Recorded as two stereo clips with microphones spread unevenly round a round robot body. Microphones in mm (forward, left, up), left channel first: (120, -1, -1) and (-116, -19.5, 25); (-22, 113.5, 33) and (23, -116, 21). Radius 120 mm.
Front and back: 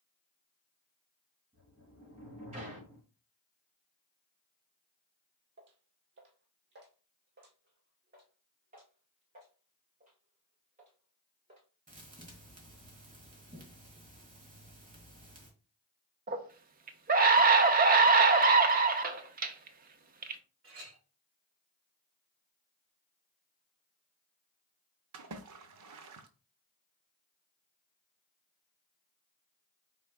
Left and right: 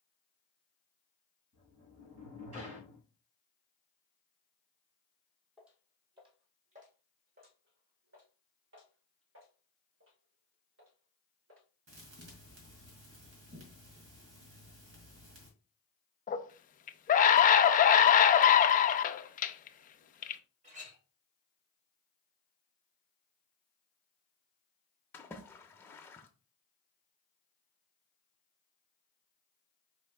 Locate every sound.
1.5 s a sliding door: 110° right, 2.5 m
5.6 s footsteps: 170° right, 1.0 m; by 11.7 s 115° right, 4.5 m
11.9 s a thud: 115° right, 1.8 m
16.3 s a scream: 140° left, 0.6 m
20.6 s a clink: 140° right, 1.9 m
25.1 s a splash: straight behind, 0.6 m